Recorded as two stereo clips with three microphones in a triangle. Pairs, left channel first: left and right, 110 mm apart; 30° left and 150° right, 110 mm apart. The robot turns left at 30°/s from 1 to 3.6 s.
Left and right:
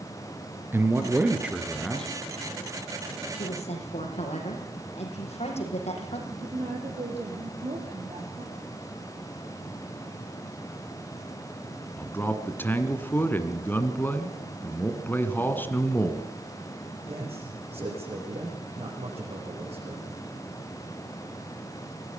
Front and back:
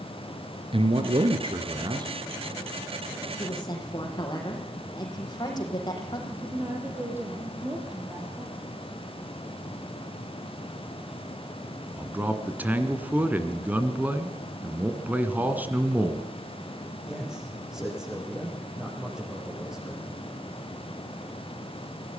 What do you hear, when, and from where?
0.7 s a man speaking: 155° right, 2.5 m; by 2.1 s 170° left, 2.5 m
3.4 s a woman speaking: 85° left, 7 m; by 6.2 s 80° left, 7 m
6.3 s a woman speaking: 80° right, 4 m
12.0 s a man speaking: 145° left, 1.9 m
17.1 s a man speaking: 65° right, 7 m